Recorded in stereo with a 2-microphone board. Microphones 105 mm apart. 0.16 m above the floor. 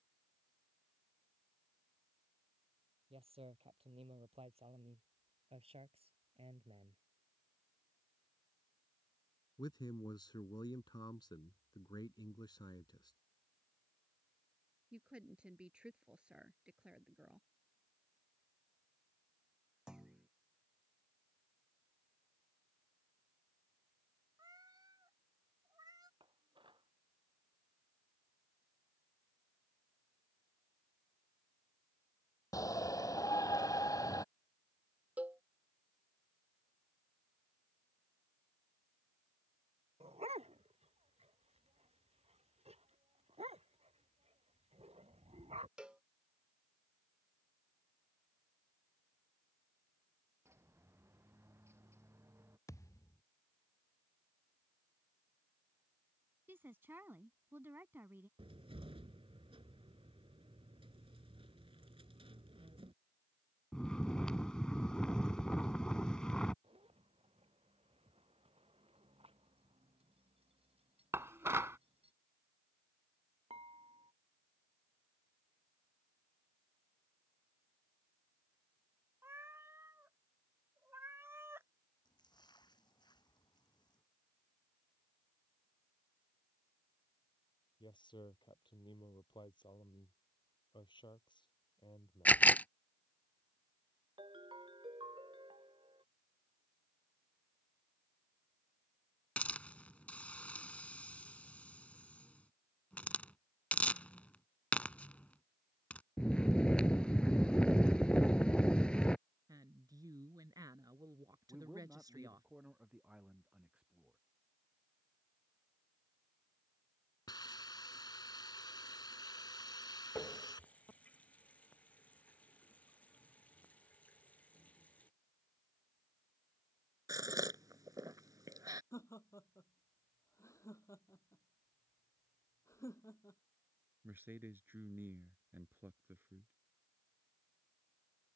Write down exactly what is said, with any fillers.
"Yes, sir," Captain Nemo replied solemnly, "of sharks and men." With him was Sir William Thomson, the great English scientist. "You couldn't and be truthful, sir," declared the girl. She says Charlie will direct our reading. "Yes, sir," Captain Nemo replied solemnly, "of sharks and men." "And you and Anna will walk to we the registry office. We will not leave a corner of the island unexplored." Mercedes drew near and plucked the fruit.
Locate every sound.
3.1 s a man speaking: 65° right (ahead or behind); by 7.0 s 60° right (ahead or behind)
9.6 s a man speaking: 45° left (ahead or behind)
14.9 s a woman speaking: 10° right (ahead or behind)
19.9 s a clunk: 10° right (ahead or behind)
24.4 s a cat meowing: 40° right (ahead or behind)
26.2 s dishes clattering: 50° right (ahead or behind)
32.5 s a shout: 35° left (ahead or behind)
35.2 s a cowbell: 15° right (ahead or behind)
40.0 s a dog barking: 75° right (ahead or behind)
45.8 s a cowbell: 10° right (ahead or behind)
50.5 s a bird: 25° right (ahead or behind)
52.7 s a thud: 30° left (ahead or behind)
56.5 s a woman speaking: 20° right (ahead or behind)
58.4 s a cupboard door: 60° right (ahead or behind)
63.7 s snoring: 10° left (ahead or behind)
66.6 s a zipper: 65° right (ahead or behind)
71.1 s dishes clattering: 25° right (ahead or behind)
73.5 s dishes clattering: 70° right (ahead or behind)
79.2 s a cat meowing: 20° right (ahead or behind)
82.0 s a splash: 45° left (ahead or behind)
87.8 s a man speaking: 50° left (ahead or behind)
92.2 s a camera shutter: 15° left (ahead or behind)
94.2 s a ringtone: 55° right (ahead or behind)
99.4 s a hiss: 15° left (ahead or behind)
106.2 s snoring: 10° left (ahead or behind)
109.5 s a woman speaking: 35° right (ahead or behind)
111.5 s a man speaking: 10° right (ahead or behind)
117.3 s a hiss: 40° left (ahead or behind)
120.2 s a running tap: 15° left (ahead or behind)
127.1 s a gasp: 35° right (ahead or behind)
128.9 s laughter: 25° left (ahead or behind)
134.0 s a man speaking: 20° right (ahead or behind)